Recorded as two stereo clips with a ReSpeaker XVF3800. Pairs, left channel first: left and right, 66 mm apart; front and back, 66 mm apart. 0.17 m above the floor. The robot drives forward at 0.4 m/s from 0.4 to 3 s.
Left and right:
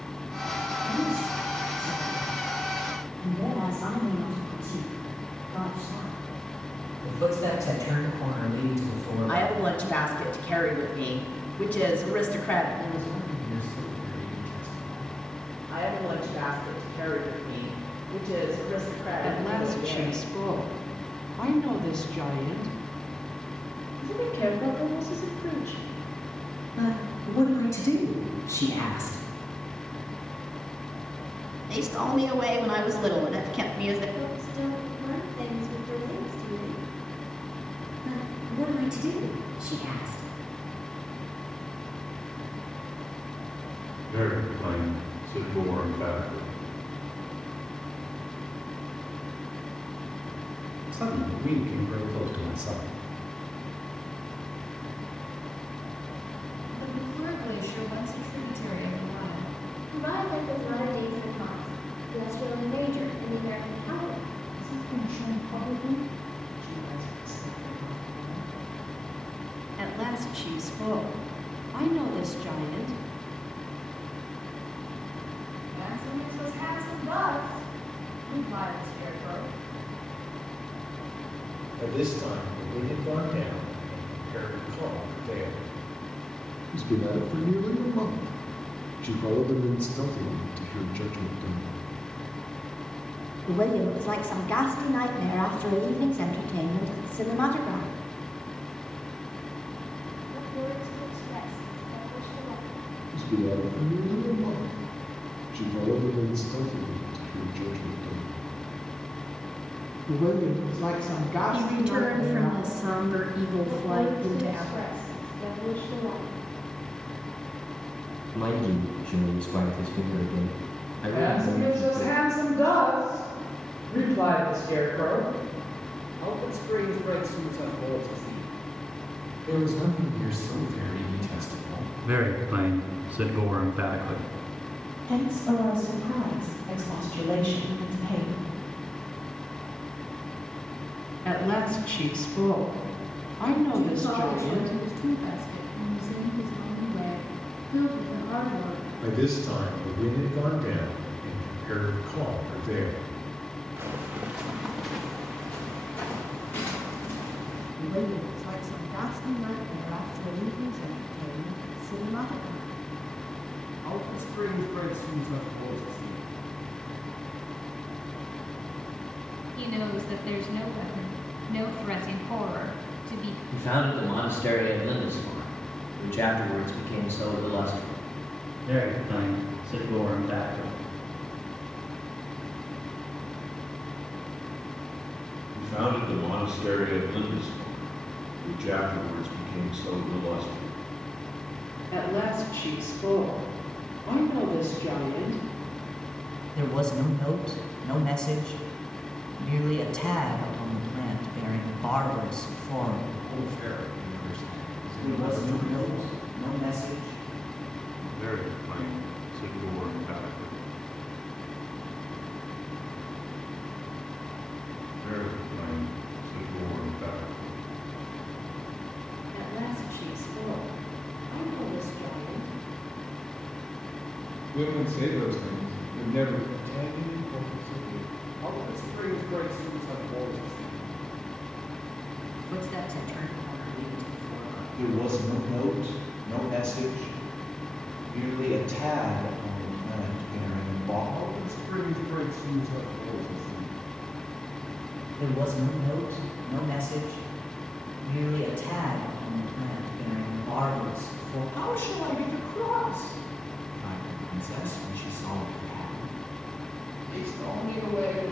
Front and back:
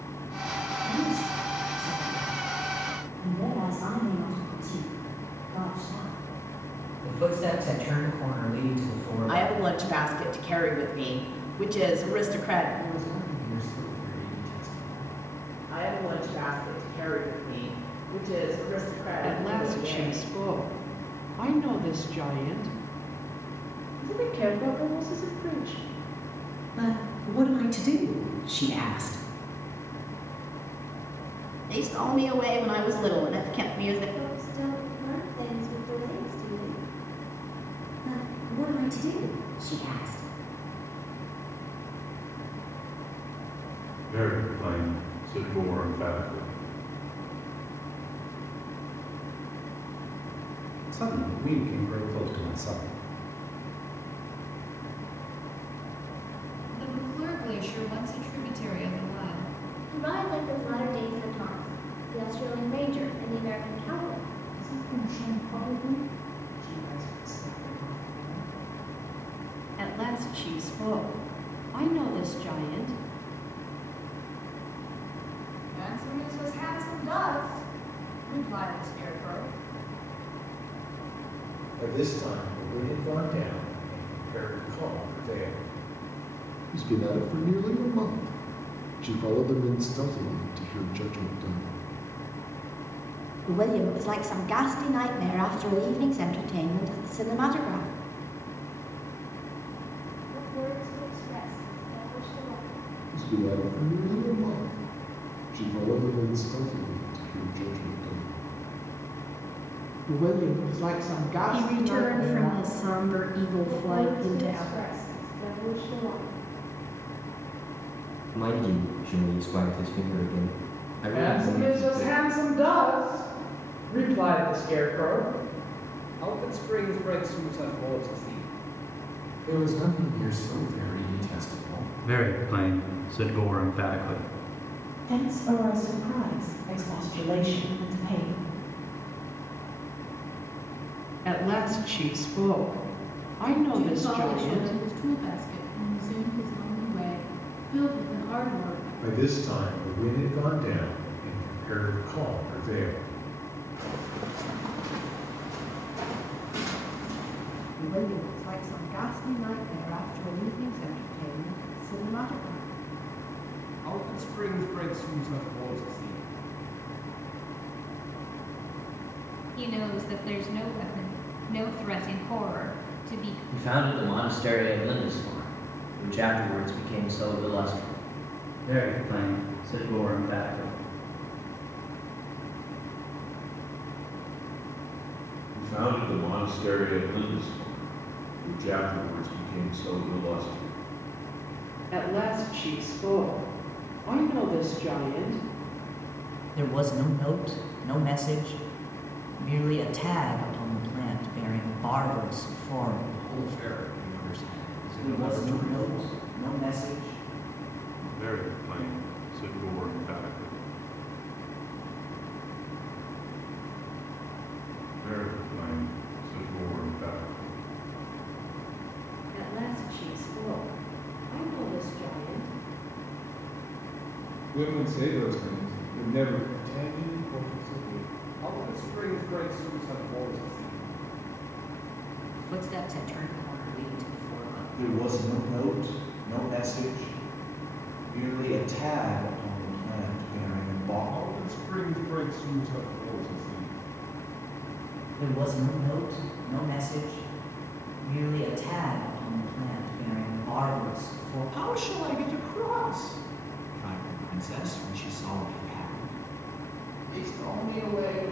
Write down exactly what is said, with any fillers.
The footsteps had turned a corner leading to the floor. I have a lunch basket to carry with me, which is aristocratic. I was wondering your sleep very I have a lunch basket to carry with me, which is aristocratic. At last she spoke. I know this giant. Isn't it careful for horses and fruit? But what am I to do? She asked. They stole me away when I was little and have kept me as their... Folks don't run things with their legs, do they? But what am I to do? She asked. Very plainly, said more emphatically. Suddenly, we came very close to my side. The McClure Glacier, once a tributary of the Nile, arrived at those latter-day Saint Thomas, the Australian Ranger, and the American capital. Has this been shown publicly? She asked, stepping off the corner. At last she spoke. I know this giant. Maximus was handsome thus, replied the Scarecrow. By this time, the wind had gone down, and comparative calm prevailed. He's been at it for nearly a month. She followed them in stealthily to hear judgment done. William was like some ghastly nightmare after an evening's entertainment at the cinematograph. What words could express that which the weapon? He's been at it for nearly a month. She followed them in stealthily to hear judgment done. William was like some ghastly He returned nightmare. from his somber, evil flight into express that which the weapon. Mind you, Julie swagged his finger again. Maximus was handsome thus, replied the Scarecrow. Alfred Sprague's bright suits have more to see. There is nothing here so very detestable. Very plain, said Gore emphatically. Hence arose surprise, expostulation, and pain. At last she spoke. I know this giant. His tool basket and resumed his lonely way, filled with an ardor. By this time, the wind had gone down, and comparative calm prevailed. William was like some ghastly nightmare after an evening's entertainment at the cinematograph. Alfred Sprague's bright suits have more to see. He knows that there's no weapon, no threat in horror to be... He founded the monastery of Lindisfarne, which afterwards became so illustrious. Very plain, said Gore emphatically. He founded the monastery of Lindisfarne, which afterwards became so illustrious. At last she spoke. I know this giant. There was no note, no message, merely a tag upon the plant bearing a barbarous form. The whole affair, you understand, is in There was no note, no message. Very plain, said Gore emphatically. Very plain, said Gore emphatically. At last she spoke. I know this giant. Women say those things, but never with any importance of weight. Alfred Sprague's bright suits have more to see. The footsteps had turned a corner leading to the floor above. There was no note, no message, merely a tag upon the plant bearing a bar. Alfred Sprague's bright suits have more to see. There was no note, no message, merely a tag upon the plant bearing a barbarous form. How shall I get across? Cried the princess when she saw what had happened. They stole me away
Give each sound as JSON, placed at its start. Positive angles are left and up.
{"t": 0.8, "sound": "a woman speaking", "azimuth_deg": 155, "distance_m": 4.0}
{"t": 7.0, "sound": "a man speaking", "azimuth_deg": 115, "distance_m": 3.0}
{"t": 9.3, "sound": "a woman speaking", "azimuth_deg": 115, "distance_m": 1.3}
{"t": 12.8, "sound": "a man speaking", "azimuth_deg": 145, "distance_m": 3.5}
{"t": 15.7, "sound": "a woman speaking", "azimuth_deg": 160, "distance_m": 2.5}
{"t": 19.2, "sound": "a woman speaking", "azimuth_deg": 135, "distance_m": 1.1}
{"t": 24.0, "sound": "a woman speaking", "azimuth_deg": 115, "distance_m": 2.0}
{"t": 26.8, "sound": "a woman speaking", "azimuth_deg": 85, "distance_m": 2.0}
{"t": 31.7, "sound": "a man speaking", "azimuth_deg": -170, "distance_m": 1.1}
{"t": 34.2, "sound": "a woman speaking", "azimuth_deg": 170, "distance_m": 2.5}
{"t": 38.0, "sound": "a woman speaking", "azimuth_deg": -170, "distance_m": 3.5}
{"t": 44.1, "sound": "a man speaking", "azimuth_deg": 130, "distance_m": 3.5}
{"t": 50.9, "sound": "a man speaking", "azimuth_deg": -160, "distance_m": 1.8}
{"t": 56.7, "sound": "a woman speaking", "azimuth_deg": 85, "distance_m": 2.0}
{"t": 59.9, "sound": "a woman speaking", "azimuth_deg": 110, "distance_m": 2.5}
{"t": 64.6, "sound": "a woman speaking", "azimuth_deg": 160, "distance_m": 3.0}
{"t": 69.8, "sound": "a woman speaking", "azimuth_deg": -170, "distance_m": 1.0}
{"t": 75.7, "sound": "a woman speaking", "azimuth_deg": -100, "distance_m": 1.8}
{"t": 81.8, "sound": "a man speaking", "azimuth_deg": 180, "distance_m": 2.5}
{"t": 86.7, "sound": "a man speaking", "azimuth_deg": 125, "distance_m": 1.2}
{"t": 93.5, "sound": "a woman speaking", "azimuth_deg": 100, "distance_m": 1.1}
{"t": 100.3, "sound": "a woman speaking", "azimuth_deg": 135, "distance_m": 3.0}
{"t": 103.1, "sound": "a man speaking", "azimuth_deg": 170, "distance_m": 2.5}
{"t": 110.1, "sound": "a woman speaking", "azimuth_deg": 130, "distance_m": 1.2}
{"t": 111.5, "sound": "a woman speaking", "azimuth_deg": -140, "distance_m": 1.1}
{"t": 113.7, "sound": "a woman speaking", "azimuth_deg": 150, "distance_m": 4.0}
{"t": 118.3, "sound": "a man speaking", "azimuth_deg": 40, "distance_m": 1.1}
{"t": 121.1, "sound": "a woman speaking", "azimuth_deg": 130, "distance_m": 2.5}
{"t": 126.2, "sound": "a man speaking", "azimuth_deg": 105, "distance_m": 2.0}
{"t": 129.4, "sound": "a man speaking", "azimuth_deg": 170, "distance_m": 3.5}
{"t": 132.1, "sound": "a man speaking", "azimuth_deg": -60, "distance_m": 1.3}
{"t": 135.1, "sound": "a woman speaking", "azimuth_deg": 155, "distance_m": 3.5}
{"t": 141.2, "sound": "a woman speaking", "azimuth_deg": 115, "distance_m": 1.4}
{"t": 143.7, "sound": "a woman speaking", "azimuth_deg": 75, "distance_m": 2.5}
{"t": 149.0, "sound": "a man speaking", "azimuth_deg": 175, "distance_m": 2.5}
{"t": 153.8, "sound": "footsteps", "azimuth_deg": -145, "distance_m": 1.4}
{"t": 157.8, "sound": "a woman speaking", "azimuth_deg": -15, "distance_m": 1.2}
{"t": 163.8, "sound": "a man speaking", "azimuth_deg": 70, "distance_m": 2.0}
{"t": 169.6, "sound": "a woman speaking", "azimuth_deg": 40, "distance_m": 1.3}
{"t": 173.5, "sound": "a man speaking", "azimuth_deg": 135, "distance_m": 2.5}
{"t": 178.7, "sound": "a man speaking", "azimuth_deg": -175, "distance_m": 4.0}
{"t": 185.6, "sound": "a man speaking", "azimuth_deg": -175, "distance_m": 4.0}
{"t": 191.9, "sound": "a woman speaking", "azimuth_deg": 120, "distance_m": 3.0}
{"t": 196.6, "sound": "a man speaking", "azimuth_deg": 35, "distance_m": 1.1}
{"t": 203.1, "sound": "a man speaking", "azimuth_deg": 115, "distance_m": 1.3}
{"t": 205.0, "sound": "a man speaking", "azimuth_deg": 155, "distance_m": 2.5}
{"t": 208.2, "sound": "a man speaking", "azimuth_deg": 120, "distance_m": 1.1}
{"t": 215.0, "sound": "a man speaking", "azimuth_deg": 140, "distance_m": 2.5}
{"t": 219.3, "sound": "a woman speaking", "azimuth_deg": 125, "distance_m": 2.5}
{"t": 224.5, "sound": "a man speaking", "azimuth_deg": 150, "distance_m": 2.5}
{"t": 226.5, "sound": "a man speaking", "azimuth_deg": 140, "distance_m": 2.5}
{"t": 228.4, "sound": "a man speaking", "azimuth_deg": 140, "distance_m": 3.5}
{"t": 232.4, "sound": "a man speaking", "azimuth_deg": 115, "distance_m": 1.3}
{"t": 234.8, "sound": "a man speaking", "azimuth_deg": 160, "distance_m": 3.5}
{"t": 241.1, "sound": "a man speaking", "azimuth_deg": 75, "distance_m": 1.8}
{"t": 245.2, "sound": "a man speaking", "azimuth_deg": 140, "distance_m": 3.0}
{"t": 251.5, "sound": "a man speaking", "azimuth_deg": 95, "distance_m": 1.4}
{"t": 257.1, "sound": "a man speaking", "azimuth_deg": 150, "distance_m": 4.0}